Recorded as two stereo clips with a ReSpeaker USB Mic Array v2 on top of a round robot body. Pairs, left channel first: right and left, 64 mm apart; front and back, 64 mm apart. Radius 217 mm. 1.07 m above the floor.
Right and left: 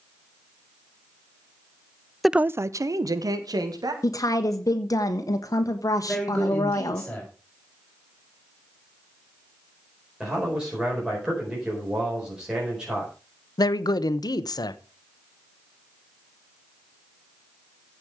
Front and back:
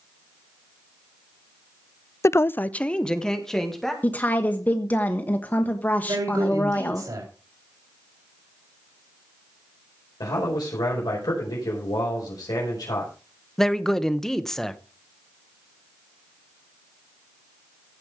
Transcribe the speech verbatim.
Suppose I change and can't change back. He tied his big dun in a clump of brush Very on the good indeed, arroyo. sir. The hollow was surrounded by perpendicular walls of sand and chalk. Very good indeed, sir.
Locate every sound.
2.2 s a woman speaking: straight ahead, 0.5 m; by 3.9 s 85° left, 1.9 m
4.0 s a woman speaking: 65° right, 1.2 m
6.1 s a man speaking: 165° right, 5.5 m
10.2 s a man speaking: 15° left, 4.5 m
13.6 s a man speaking: 85° right, 0.8 m